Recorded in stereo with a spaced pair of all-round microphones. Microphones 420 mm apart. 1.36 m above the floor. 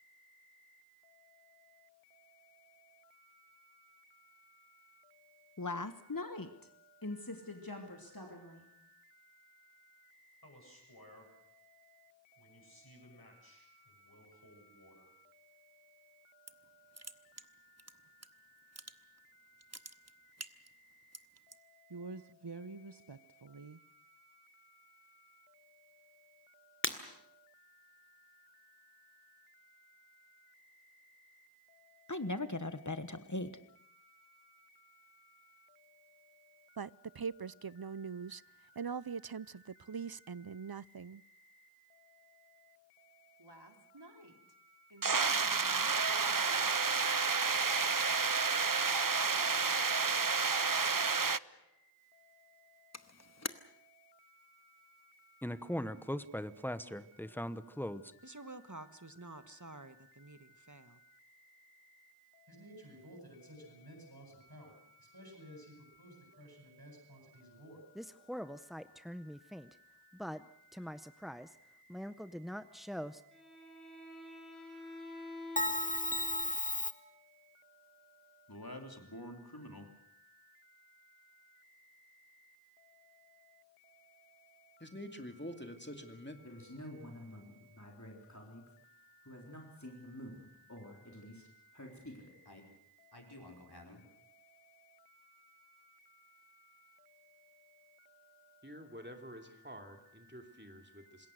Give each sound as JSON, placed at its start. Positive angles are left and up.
{"t": 5.6, "sound": "a woman speaking", "side_deg": 45, "distance_m": 0.7}
{"t": 10.4, "sound": "a man speaking", "side_deg": 65, "distance_m": 8.0}
{"t": 16.5, "sound": "crushing", "side_deg": -40, "distance_m": 0.9}
{"t": 21.9, "sound": "a woman speaking", "side_deg": -80, "distance_m": 0.8}
{"t": 26.8, "sound": "breaking glass", "side_deg": 30, "distance_m": 1.9}
{"t": 32.1, "sound": "a woman speaking", "side_deg": 45, "distance_m": 1.2}
{"t": 36.8, "sound": "a woman speaking", "side_deg": -65, "distance_m": 0.5}
{"t": 43.4, "sound": "a woman speaking", "side_deg": -85, "distance_m": 3.0}
{"t": 45.0, "sound": "a scream", "side_deg": -55, "distance_m": 0.6}
{"t": 52.9, "sound": "a camera shutter", "side_deg": 40, "distance_m": 1.0}
{"t": 55.4, "sound": "a man speaking", "side_deg": 5, "distance_m": 1.0}
{"t": 58.2, "sound": "a woman speaking", "side_deg": -45, "distance_m": 1.3}
{"t": 62.5, "sound": "a man speaking", "side_deg": -65, "distance_m": 8.0}
{"t": 68.0, "sound": "a man speaking", "side_deg": 0, "distance_m": 0.6}
{"t": 73.3, "sound": "a violin", "side_deg": 0, "distance_m": 8.5}
{"t": 75.6, "sound": "a bell", "side_deg": 20, "distance_m": 0.8}
{"t": 78.5, "sound": "a man speaking", "side_deg": 60, "distance_m": 3.0}
{"t": 84.8, "sound": "a man speaking", "side_deg": 25, "distance_m": 2.5}
{"t": 86.4, "sound": "a man speaking", "side_deg": 45, "distance_m": 4.0}
{"t": 92.5, "sound": "a man speaking", "side_deg": 70, "distance_m": 5.0}
{"t": 98.6, "sound": "a man speaking", "side_deg": -25, "distance_m": 3.0}